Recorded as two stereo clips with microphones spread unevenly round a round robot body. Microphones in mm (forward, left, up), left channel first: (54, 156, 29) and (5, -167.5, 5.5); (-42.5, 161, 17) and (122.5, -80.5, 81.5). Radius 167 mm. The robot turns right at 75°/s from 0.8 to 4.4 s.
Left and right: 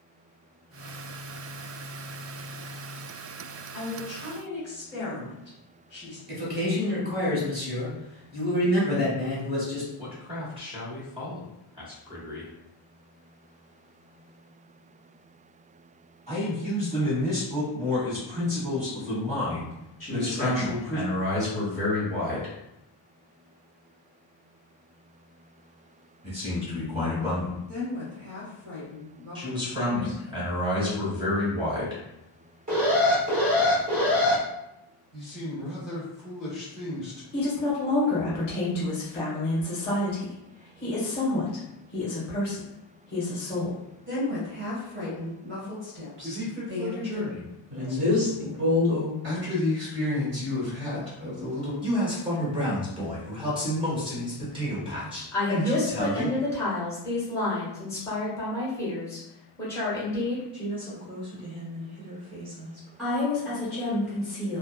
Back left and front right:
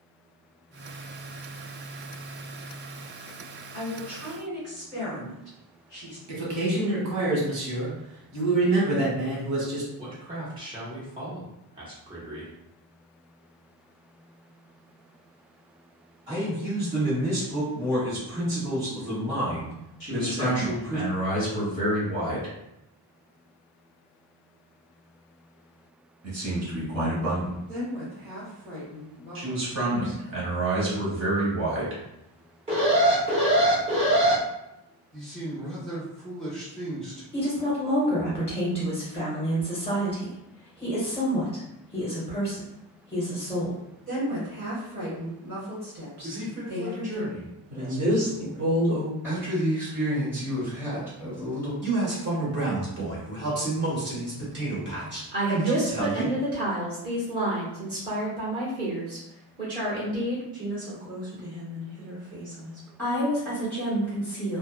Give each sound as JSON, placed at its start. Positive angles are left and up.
{"t": 3.7, "sound": "a woman speaking", "azimuth_deg": 100, "distance_m": 1.5}
{"t": 6.3, "sound": "a man speaking", "azimuth_deg": -55, "distance_m": 1.1}
{"t": 10.0, "sound": "a man speaking", "azimuth_deg": -135, "distance_m": 0.9}
{"t": 16.3, "sound": "a man speaking", "azimuth_deg": -145, "distance_m": 1.2}
{"t": 20.0, "sound": "a man speaking", "azimuth_deg": 160, "distance_m": 1.9}
{"t": 26.2, "sound": "a man speaking", "azimuth_deg": -45, "distance_m": 1.3}
{"t": 27.7, "sound": "a woman speaking", "azimuth_deg": -135, "distance_m": 1.3}
{"t": 29.4, "sound": "a man speaking", "azimuth_deg": -45, "distance_m": 1.1}
{"t": 32.7, "sound": "an alarm", "azimuth_deg": -130, "distance_m": 1.1}
{"t": 35.1, "sound": "a man speaking", "azimuth_deg": -175, "distance_m": 1.0}
{"t": 37.3, "sound": "a woman speaking", "azimuth_deg": 85, "distance_m": 1.4}
{"t": 44.1, "sound": "a woman speaking", "azimuth_deg": -65, "distance_m": 1.6}
{"t": 46.2, "sound": "a man speaking", "azimuth_deg": -110, "distance_m": 0.9}
{"t": 47.7, "sound": "a woman speaking", "azimuth_deg": -85, "distance_m": 1.4}
{"t": 49.2, "sound": "a man speaking", "azimuth_deg": -145, "distance_m": 1.5}
{"t": 51.8, "sound": "a man speaking", "azimuth_deg": -65, "distance_m": 1.0}
{"t": 55.3, "sound": "a woman speaking", "azimuth_deg": 0, "distance_m": 1.4}
{"t": 60.5, "sound": "a woman speaking", "azimuth_deg": -100, "distance_m": 1.1}
{"t": 63.0, "sound": "a woman speaking", "azimuth_deg": 180, "distance_m": 1.0}